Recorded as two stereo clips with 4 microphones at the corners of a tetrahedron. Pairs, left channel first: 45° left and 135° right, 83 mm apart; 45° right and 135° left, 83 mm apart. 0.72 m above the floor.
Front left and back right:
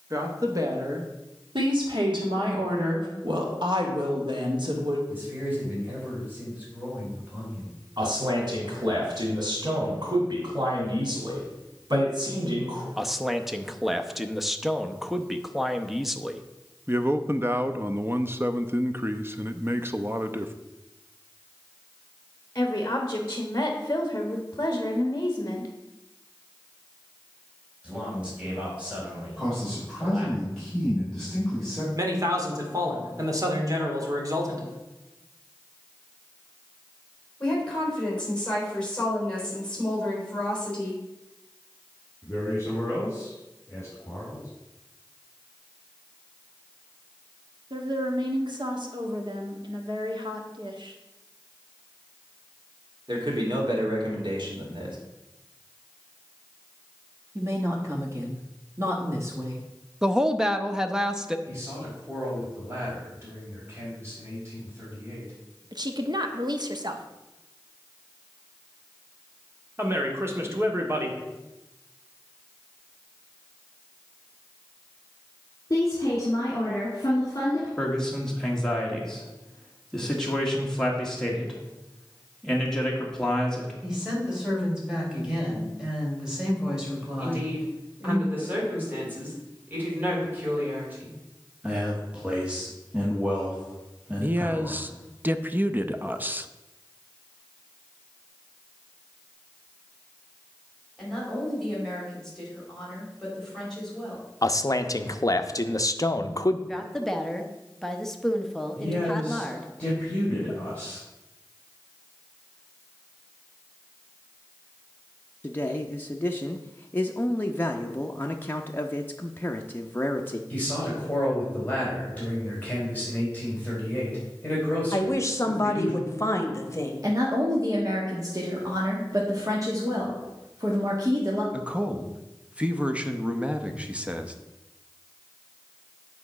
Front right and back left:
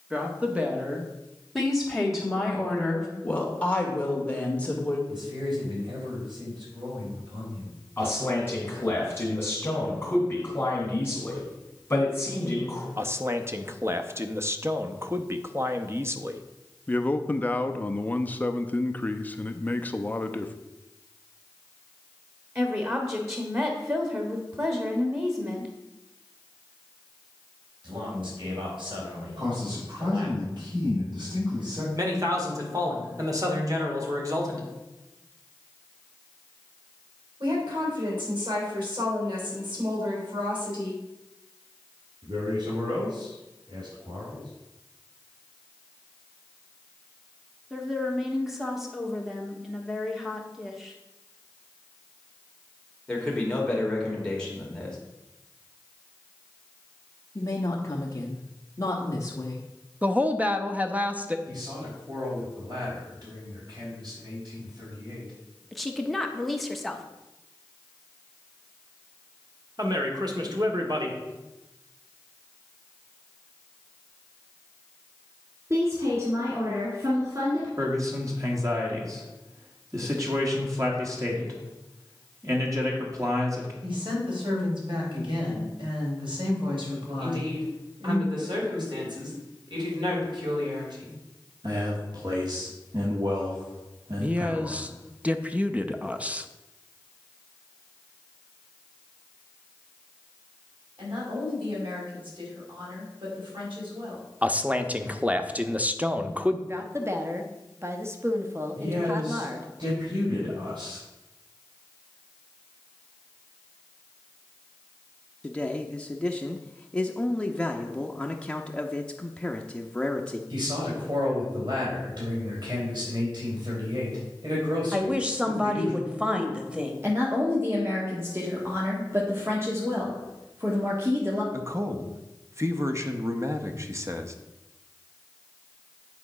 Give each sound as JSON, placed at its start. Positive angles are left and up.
{"t": 0.1, "sound": "a woman speaking", "azimuth_deg": -155, "distance_m": 1.3}
{"t": 1.6, "sound": "a woman speaking", "azimuth_deg": -135, "distance_m": 3.0}
{"t": 3.2, "sound": "a woman speaking", "azimuth_deg": -120, "distance_m": 1.9}
{"t": 5.1, "sound": "a man speaking", "azimuth_deg": 155, "distance_m": 4.0}
{"t": 8.0, "sound": "a man speaking", "azimuth_deg": -110, "distance_m": 2.5}
{"t": 13.0, "sound": "a man speaking", "azimuth_deg": 140, "distance_m": 0.6}
{"t": 16.9, "sound": "a man speaking", "azimuth_deg": -95, "distance_m": 0.6}
{"t": 22.6, "sound": "a woman speaking", "azimuth_deg": 90, "distance_m": 1.2}
{"t": 27.8, "sound": "a man speaking", "azimuth_deg": 145, "distance_m": 4.5}
{"t": 29.4, "sound": "a man speaking", "azimuth_deg": 130, "distance_m": 4.0}
{"t": 31.9, "sound": "a man speaking", "azimuth_deg": 180, "distance_m": 1.9}
{"t": 37.4, "sound": "a woman speaking", "azimuth_deg": 120, "distance_m": 3.5}
{"t": 42.2, "sound": "a man speaking", "azimuth_deg": 100, "distance_m": 5.0}
{"t": 47.7, "sound": "a woman speaking", "azimuth_deg": -140, "distance_m": 1.5}
{"t": 53.1, "sound": "a man speaking", "azimuth_deg": -125, "distance_m": 2.5}
{"t": 57.4, "sound": "a woman speaking", "azimuth_deg": -90, "distance_m": 1.0}
{"t": 60.0, "sound": "a woman speaking", "azimuth_deg": 155, "distance_m": 0.6}
{"t": 61.5, "sound": "a man speaking", "azimuth_deg": 160, "distance_m": 3.5}
{"t": 65.7, "sound": "a woman speaking", "azimuth_deg": -135, "distance_m": 1.0}
{"t": 69.8, "sound": "a man speaking", "azimuth_deg": 165, "distance_m": 1.5}
{"t": 75.7, "sound": "a woman speaking", "azimuth_deg": 90, "distance_m": 2.0}
{"t": 77.8, "sound": "a man speaking", "azimuth_deg": 125, "distance_m": 1.3}
{"t": 83.8, "sound": "a woman speaking", "azimuth_deg": 140, "distance_m": 3.0}
{"t": 87.2, "sound": "a woman speaking", "azimuth_deg": 155, "distance_m": 3.5}
{"t": 91.6, "sound": "a man speaking", "azimuth_deg": 150, "distance_m": 1.1}
{"t": 94.2, "sound": "a man speaking", "azimuth_deg": -175, "distance_m": 0.5}
{"t": 101.0, "sound": "a woman speaking", "azimuth_deg": 130, "distance_m": 4.5}
{"t": 104.4, "sound": "a man speaking", "azimuth_deg": 70, "distance_m": 0.6}
{"t": 106.7, "sound": "a woman speaking", "azimuth_deg": 125, "distance_m": 0.8}
{"t": 108.8, "sound": "a man speaking", "azimuth_deg": 115, "distance_m": 3.5}
{"t": 115.4, "sound": "a man speaking", "azimuth_deg": 20, "distance_m": 0.6}
{"t": 120.5, "sound": "a man speaking", "azimuth_deg": 115, "distance_m": 3.5}
{"t": 124.9, "sound": "a woman speaking", "azimuth_deg": 70, "distance_m": 1.1}
{"t": 127.0, "sound": "a woman speaking", "azimuth_deg": -175, "distance_m": 1.5}
{"t": 131.5, "sound": "a man speaking", "azimuth_deg": 155, "distance_m": 0.8}